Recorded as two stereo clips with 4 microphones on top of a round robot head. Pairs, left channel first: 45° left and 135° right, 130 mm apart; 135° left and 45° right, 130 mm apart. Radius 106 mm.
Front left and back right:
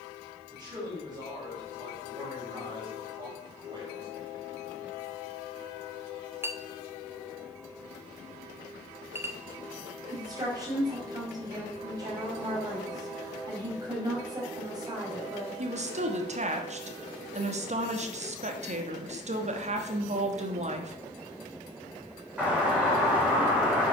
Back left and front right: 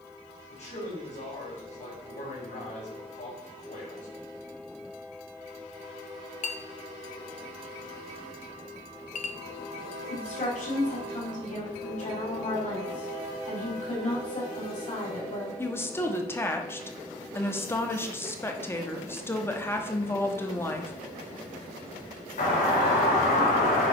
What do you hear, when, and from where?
0.5 s a man speaking: 170° left, 5.5 m
6.4 s a clink: 155° left, 1.1 m
10.1 s a woman speaking: 165° left, 4.5 m
15.6 s a woman speaking: 155° right, 1.4 m
22.4 s a doorbell: 145° left, 4.5 m